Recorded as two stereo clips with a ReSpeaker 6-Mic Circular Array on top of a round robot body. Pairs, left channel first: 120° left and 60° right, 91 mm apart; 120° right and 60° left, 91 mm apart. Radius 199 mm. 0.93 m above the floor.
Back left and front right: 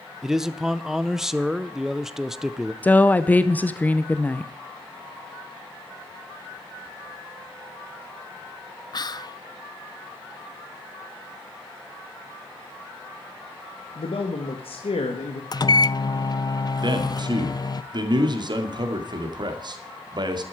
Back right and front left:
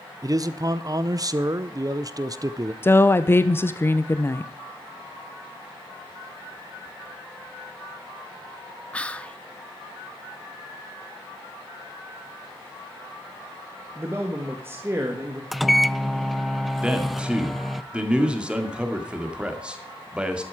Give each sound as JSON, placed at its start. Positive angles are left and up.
{"t": 0.2, "sound": "a man speaking", "azimuth_deg": 25, "distance_m": 1.0}
{"t": 2.8, "sound": "a woman speaking", "azimuth_deg": -175, "distance_m": 0.9}
{"t": 8.9, "sound": "whispering", "azimuth_deg": 160, "distance_m": 0.8}
{"t": 13.9, "sound": "a man speaking", "azimuth_deg": 125, "distance_m": 1.8}
{"t": 15.5, "sound": "a microwave", "azimuth_deg": 150, "distance_m": 0.7}
{"t": 16.8, "sound": "a man speaking", "azimuth_deg": -20, "distance_m": 2.5}